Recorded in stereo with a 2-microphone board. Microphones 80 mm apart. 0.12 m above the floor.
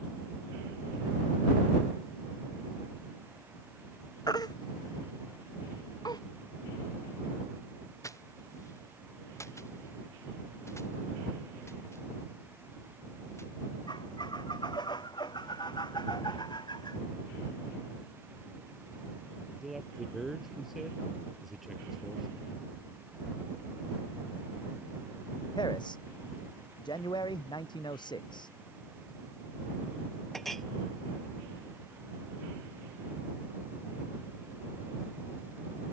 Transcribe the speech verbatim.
Go up to the birds, you said? Does he check his horse? Paris, January nineteen oh six.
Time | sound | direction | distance
4.3 | a baby crying | 55° left (ahead or behind) | ?
8.0 | footsteps | 40° left (ahead or behind) | ?
13.9 | a squeak | 65° left (ahead or behind) | ?
19.6 | a man speaking | 5° right (ahead or behind) | ?
25.6 | a man speaking | 70° left (ahead or behind) | ?
30.3 | a clink | 5° left (ahead or behind) | ?